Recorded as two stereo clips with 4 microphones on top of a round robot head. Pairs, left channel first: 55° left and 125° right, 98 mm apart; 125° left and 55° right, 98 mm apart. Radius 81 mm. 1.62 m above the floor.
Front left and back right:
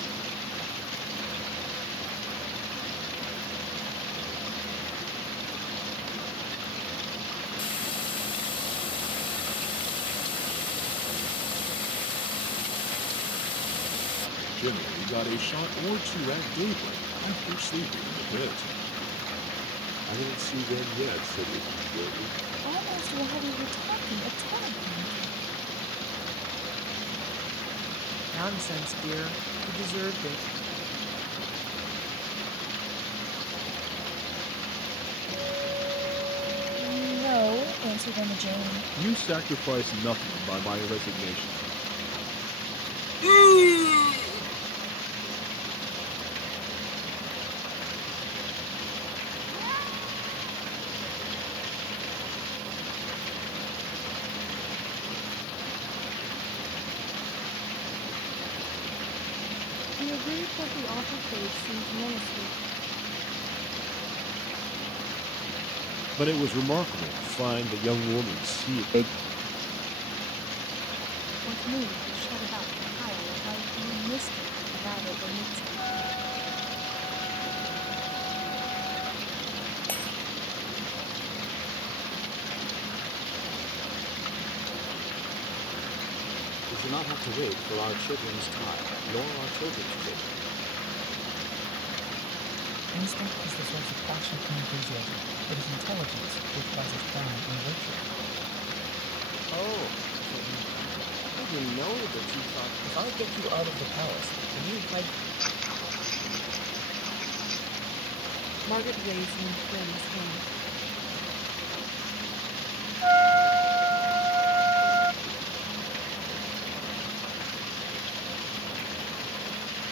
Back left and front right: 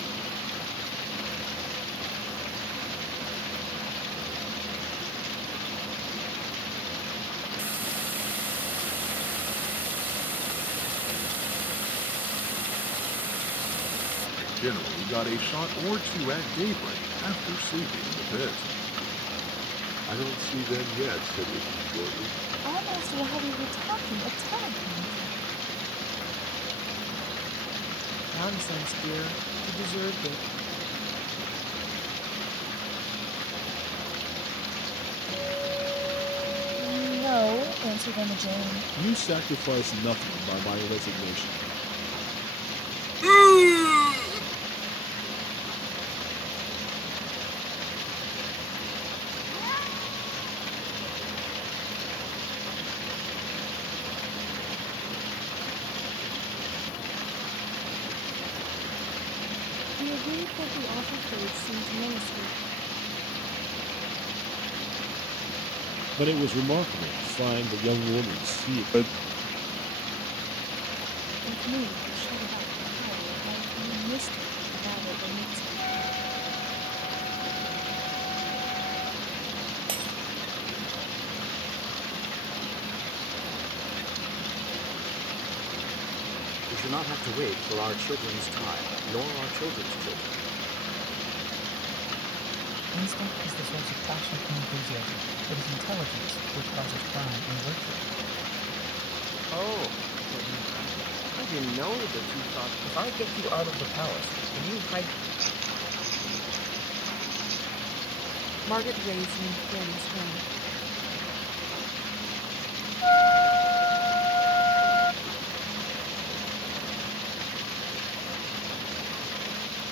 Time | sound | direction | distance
7.6 | a hiss | 15° left | ?
14.4 | a man speaking | 50° left | ?
20.1 | a man speaking | 135° right | ?
22.6 | a woman speaking | 115° right | ?
28.3 | a woman speaking | 170° left | ?
35.3 | a guitar | 145° right | ?
36.8 | a woman speaking | 105° right | ?
39.0 | a man speaking | 135° left | ?
43.2 | a scream | 35° left | ?
49.5 | a cat meowing | 175° right | ?
60.0 | a woman speaking | 20° right | ?
66.2 | a man speaking | 35° right | ?
68.9 | hammering | 135° right | ?
71.4 | a woman speaking | 40° right | ?
75.8 | a trumpet | 100° left | ?
79.9 | breaking glass | 20° right | ?
86.7 | a man speaking | 10° left | ?
92.9 | a man speaking | 105° right | ?
99.5 | a woman speaking | 20° left | ?
102.8 | a woman speaking | 160° right | ?
105.2 | scissors | 30° right | ?
108.7 | a woman speaking | 60° left | ?
113.0 | a trumpet | 175° left | ?